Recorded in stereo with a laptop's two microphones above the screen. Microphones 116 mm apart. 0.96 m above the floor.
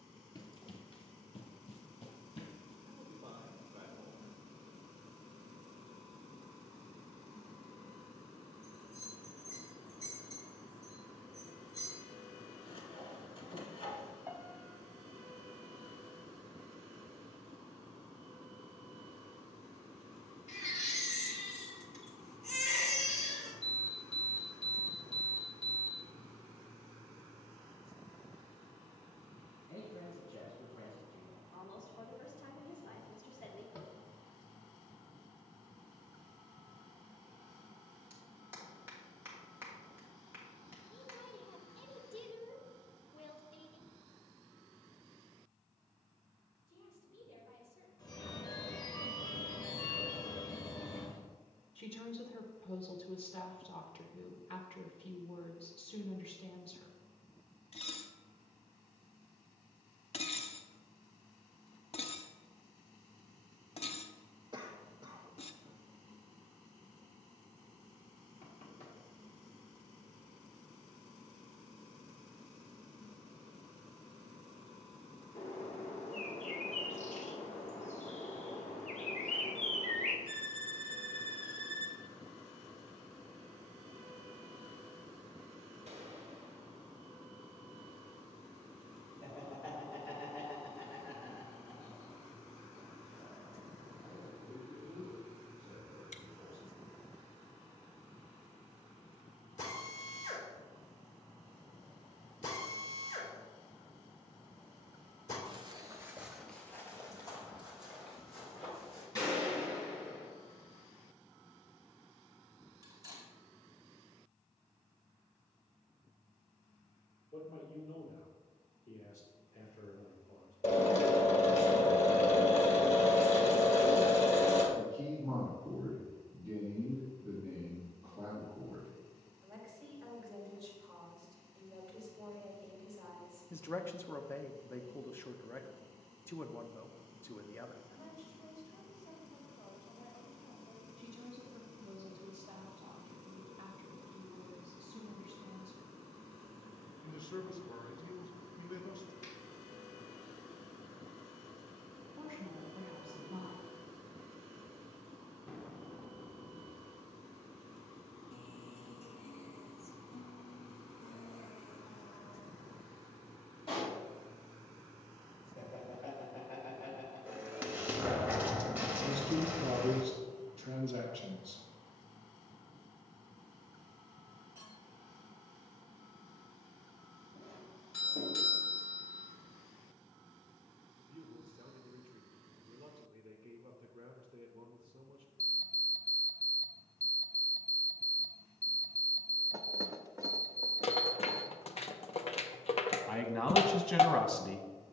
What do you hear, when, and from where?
0.3 s running footsteps: 35° left (ahead or behind), 1.1 m; by 2.7 s 55° left (ahead or behind), 2.5 m
2.8 s a man speaking: 40° right (ahead or behind), 1.4 m
8.6 s a bell: 80° left, 3 m
12.7 s sawing: 50° left (ahead or behind), 1.7 m
14.3 s a piano: 20° right (ahead or behind), 0.7 m
20.5 s a baby crying: 70° left (ahead or behind), 1.3 m
23.6 s an alarm: 35° right (ahead or behind), 1.8 m
29.7 s a man speaking: 55° left (ahead or behind), 2 m
31.5 s a woman speaking: 85° left, 1.9 m
33.8 s tapping: 25° left (ahead or behind), 1.0 m
38.1 s a clap: 20° right (ahead or behind), 1.4 m
40.9 s a woman speaking: 50° left (ahead or behind), 0.8 m
46.7 s a woman speaking: 85° left, 3 m
48.0 s a phone ringing: 30° left (ahead or behind), 0.7 m
51.8 s a woman speaking: 50° left (ahead or behind), 1.2 m
57.7 s dishes clattering: 55° left (ahead or behind), 0.6 m
64.5 s a cough: 35° right (ahead or behind), 1.3 m
68.4 s knocking: 75° left (ahead or behind), 1.8 m
75.3 s a bird: 75° left (ahead or behind), 1.2 m
80.3 s a violin: 45° right (ahead or behind), 0.6 m
85.9 s a gunshot: 65° right (ahead or behind), 1.5 m
89.2 s laughter: 15° left (ahead or behind), 2.5 m
94.0 s a man speaking: 10° left (ahead or behind), 3 m
96.1 s chewing: 75° left (ahead or behind), 0.6 m
99.6 s a drill: 80° left, 2.5 m
105.5 s footsteps: 45° right (ahead or behind), 1.3 m; by 109.0 s 50° left (ahead or behind), 3.5 m
109.2 s a gunshot: 30° left (ahead or behind), 3 m
112.8 s cutlery clinking: 30° right (ahead or behind), 1.3 m
117.3 s a man speaking: 75° left (ahead or behind), 3 m
120.6 s a drill: 70° left (ahead or behind), 1.6 m
124.7 s a man speaking: 5° left (ahead or behind), 2.5 m
129.4 s a woman speaking: centre (ahead or behind), 3.5 m
133.5 s a man speaking: 20° left (ahead or behind), 0.5 m
137.9 s a woman speaking: 80° left, 3.5 m
141.0 s a woman speaking: 55° right (ahead or behind), 0.9 m
147.0 s a man speaking: 35° left (ahead or behind), 0.7 m
149.2 s a finger snap: 85° left, 2.5 m
152.0 s a woman speaking: 35° right (ahead or behind), 1.7 m
155.5 s an explosion: 10° left (ahead or behind), 0.7 m
158.3 s a guitar: 55° left (ahead or behind), 0.5 m
163.7 s a pop: 45° left (ahead or behind), 3 m
165.6 s laughter: 65° left (ahead or behind), 2.0 m
167.3 s an explosion: 15° right (ahead or behind), 0.8 m
169.0 s a man speaking: 55° right (ahead or behind), 1.3 m
174.6 s dishes clattering: 25° left (ahead or behind), 3.5 m
177.3 s a doorbell: 50° left (ahead or behind), 2 m
181.0 s a man speaking: 75° right (ahead or behind), 0.7 m
185.4 s an alarm clock: 25° right (ahead or behind), 0.5 m
190.8 s a rattle: 60° left (ahead or behind), 0.5 m
193.1 s a man speaking: 15° left (ahead or behind), 0.8 m